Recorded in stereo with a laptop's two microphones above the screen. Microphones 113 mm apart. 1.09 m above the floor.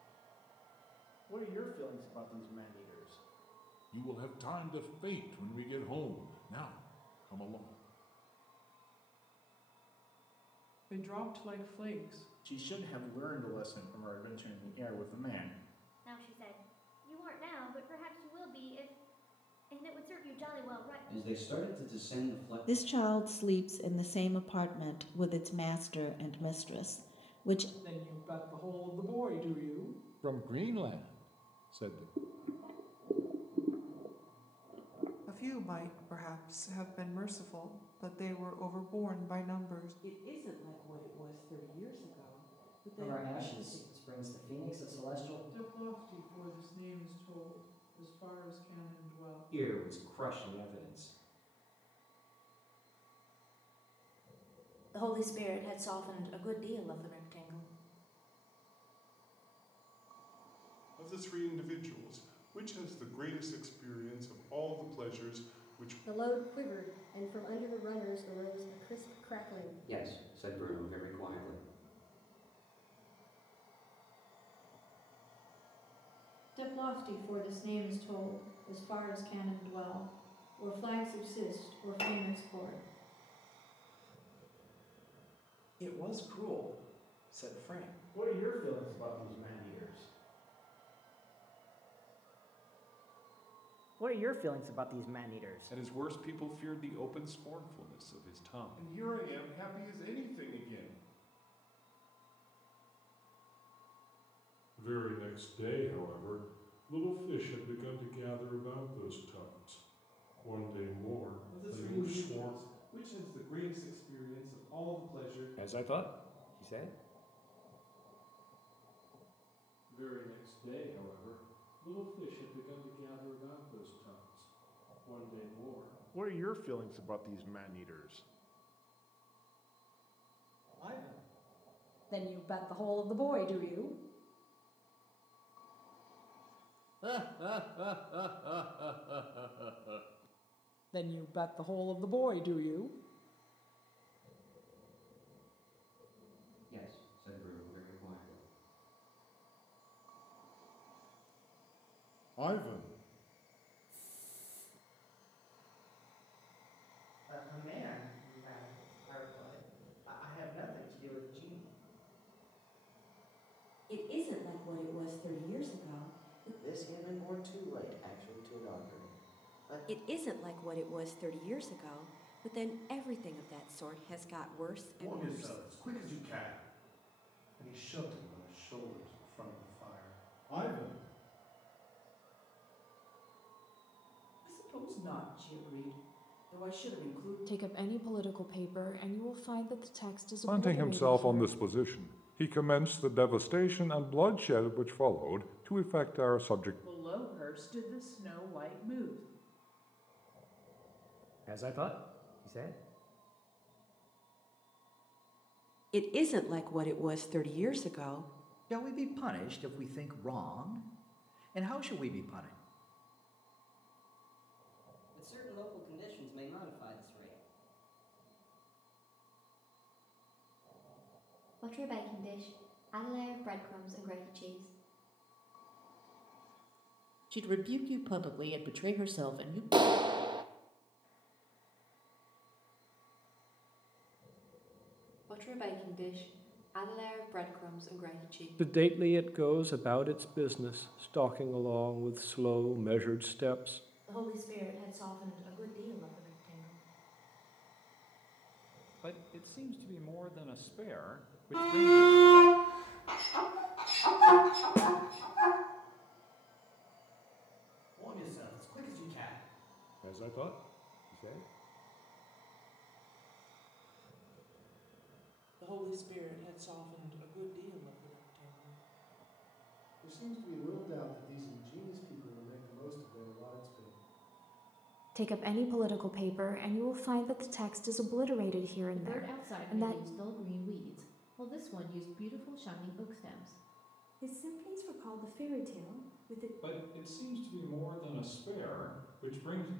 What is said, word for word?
What are your feelings about these man-eaters? You will have time to faint when we get home. Now, come along. They dropped like flakes. She should have learned a lesson from her adventure in the air with the man. Now she said, you aren't now, but perhaps you will be if... and it would serve you jolly well right. As they started to descend the flight... This child sleeps in the same apartment with its master and mistress, which... Then you've got the whole of the boy, do you? From Greenland, said the... A few might, perhaps, have been merciful, but they were overborne by numbers. It isn't like what it was thirty years ago. But from our ashes springs the phoenix of celestial... Still lofty for this name is told, as far as canon dwell. Here was crushing evidence. The Holy Spirit had softened a good deal of the rectangle. Of the three individuals, which has the greatest experience of all the pleasures which... The load quivered, and from under the runners arose a crisp crackling. Yes, said Bruno very quietly. Step lofty, for this name is told, as far as canon dwell, or flags subsist, or fame explored. It was cruel, said Frank. What are your feelings about these man-eaters? What are your feelings about these man-eaters? At his worst, people feared the open scornfulness of his tongue. And here I am, happy as anything again. The very next day, however, little fish had begun to gather about those tongues. One day more, they were sworn. Which has the greatest experience of all the pleasure? As I thought, he said. The very next day, however, little fish had begun to gather about those tongues. One day more. What are your feelings about these man-eaters? Ivan. Then you bet the whole of the boy, do you? Then you bet the whole of the boy, do you? Yes, said Bruno very quietly. Ivan. Uh, a man, madam, I replied. I have nothing to do with Jean. It isn't like what it was thirty years ago. This had been born too late, actually, to a daughter. But it isn't like what it was thirty years ago, but then everything of that sort has got worse and Warm worse. Yourself as quick as you can. And he shoved him on his shoulders in front of the fire. Ivan! I suppose not, she agreed. Though I should have included... Take up any political paper, and you will find that the text is... Planting himself on this position, he commenced the devastation and bloodshed which followed to effect our subject. Below her stood the snow-white moon. As I thought, he said. It isn't like what it was thirty years ago. Shall we be punished if we think wrong? And how shall we be punished? But certain local conditions may modify this rate. Butter a baking dish, add a layer of breadcrumbs and grated cheese. She'd rebuke you publicly and betray herself, and you... Butter a baking dish, add a layer of breadcrumbs and grated cheese. Sedately it goes about its business, stalking along with slow, measured steps. The Holy Spirit had softened a good deal of the rectangle. But it seems to be more than a spare, which brings it... Warm yourself as quick as you can. As I thought, he said. The Holy Spirit had softened a good deal of the rectangle. There seems to be little doubt that these ingenious people will make the most of their allotted space. Take up any political paper, and you will find that the text is obliterated here and there. The bird outside and that used dull green weeds, while this one used beautiful shining oak stems. His symphonies recall the fairy tale with it. But it seems to be more than a spare, which brings...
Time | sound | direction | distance
1.3 | a man speaking | 45° left (ahead or behind) | 1.7 m
3.9 | a man speaking | 45° left (ahead or behind) | 0.9 m
10.9 | a woman speaking | 5° left (ahead or behind) | 1.3 m
12.4 | a man speaking | 40° left (ahead or behind) | 1.9 m
16.1 | a woman speaking | 15° left (ahead or behind) | 2.5 m
21.1 | a man speaking | 65° left (ahead or behind) | 4.5 m
22.7 | a woman speaking | 70° left (ahead or behind) | 0.8 m
27.8 | a woman speaking | 15° right (ahead or behind) | 2.5 m
30.2 | a man speaking | 55° right (ahead or behind) | 0.7 m
32.2 | boiling | 70° right (ahead or behind) | 0.5 m
35.3 | a woman speaking | 25° left (ahead or behind) | 0.9 m
40.0 | a woman speaking | 35° left (ahead or behind) | 1.0 m
43.0 | a man speaking | 30° left (ahead or behind) | 3.5 m
45.5 | a woman speaking | 55° left (ahead or behind) | 4.5 m
49.5 | a man speaking | 85° left | 6 m
54.9 | a woman speaking | 25° left (ahead or behind) | 2.5 m
61.0 | a man speaking | 5° left (ahead or behind) | 3 m
66.1 | a woman speaking | 40° left (ahead or behind) | 1.2 m
69.9 | a man speaking | 55° left (ahead or behind) | 4 m
76.6 | a woman speaking | 60° left (ahead or behind) | 3.5 m
82.0 | a piano | 70° left (ahead or behind) | 1.9 m
85.8 | a woman speaking | 25° left (ahead or behind) | 3 m
88.1 | a man speaking | 85° left | 3.5 m
94.0 | a man speaking | 20° right (ahead or behind) | 0.6 m
95.7 | a man speaking | centre (ahead or behind) | 1.8 m
98.8 | a man speaking | 40° left (ahead or behind) | 2 m
104.8 | a man speaking | 65° left (ahead or behind) | 3.5 m
111.5 | a man speaking | 75° left (ahead or behind) | 3 m
115.6 | a man speaking | 75° left (ahead or behind) | 0.8 m
119.9 | a man speaking | 70° left (ahead or behind) | 6 m
126.1 | a man speaking | 5° left (ahead or behind) | 0.5 m
130.8 | a man speaking | 50° right (ahead or behind) | 1.8 m
132.1 | a woman speaking | 25° left (ahead or behind) | 1.2 m
137.0 | laughter | 50° right (ahead or behind) | 1.0 m
140.9 | a woman speaking | 40° left (ahead or behind) | 0.5 m
146.7 | a man speaking | 60° left (ahead or behind) | 5.5 m
152.4 | a man speaking | 55° left (ahead or behind) | 0.9 m
153.9 | a hiss | 85° left | 5 m
157.3 | a man speaking | 85° left | 6 m
163.9 | a woman speaking | 60° left (ahead or behind) | 4 m
166.6 | a man speaking | 45° left (ahead or behind) | 3.5 m
169.9 | a woman speaking | centre (ahead or behind) | 1.1 m
175.0 | a man speaking | 10° right (ahead or behind) | 2 m
180.5 | a man speaking | 70° left (ahead or behind) | 4 m
184.4 | a woman speaking | 65° left (ahead or behind) | 4.5 m
187.5 | a woman speaking | 40° left (ahead or behind) | 0.6 m
190.5 | a man speaking | 15° left (ahead or behind) | 0.5 m
196.8 | a woman speaking | 10° left (ahead or behind) | 2 m
201.5 | a man speaking | 25° right (ahead or behind) | 0.7 m
205.9 | a woman speaking | 5° left (ahead or behind) | 0.8 m
208.7 | a man speaking | 5° right (ahead or behind) | 0.7 m
215.2 | a man speaking | 60° left (ahead or behind) | 3 m
221.6 | a woman speaking | 15° right (ahead or behind) | 1.9 m
227.3 | a woman speaking | 50° right (ahead or behind) | 0.6 m
229.7 | a clap | 40° right (ahead or behind) | 0.6 m
235.3 | a woman speaking | 15° left (ahead or behind) | 2.5 m
238.6 | a man speaking | 15° right (ahead or behind) | 0.5 m
244.1 | a woman speaking | 15° right (ahead or behind) | 3 m
249.0 | a man speaking | 15° left (ahead or behind) | 0.6 m
251.5 | a shout | 60° left (ahead or behind) | 2.0 m
254.8 | a snare drum | 20° left (ahead or behind) | 0.6 m
258.0 | a man speaking | 85° left | 5.5 m
260.0 | a man speaking | 65° left (ahead or behind) | 0.5 m
265.6 | a woman speaking | 65° right (ahead or behind) | 1.7 m
270.0 | a man speaking | 45° left (ahead or behind) | 4 m
275.1 | a woman speaking | 25° right (ahead or behind) | 0.7 m
278.9 | a woman speaking | 20° left (ahead or behind) | 1.6 m
284.2 | a woman speaking | 25° right (ahead or behind) | 1.8 m
286.6 | a man speaking | 65° left (ahead or behind) | 5 m